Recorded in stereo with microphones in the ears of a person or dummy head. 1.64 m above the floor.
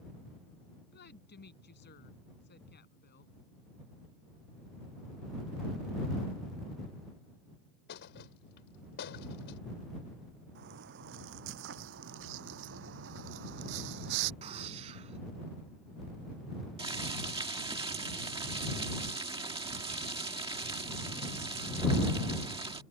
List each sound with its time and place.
0.9 s a woman speaking: 60° left (ahead or behind)
7.9 s a thud: 55° left (ahead or behind)
10.6 s footsteps: 60° right (ahead or behind)
14.4 s a gunshot: 35° right (ahead or behind)
16.8 s boiling: 25° right (ahead or behind)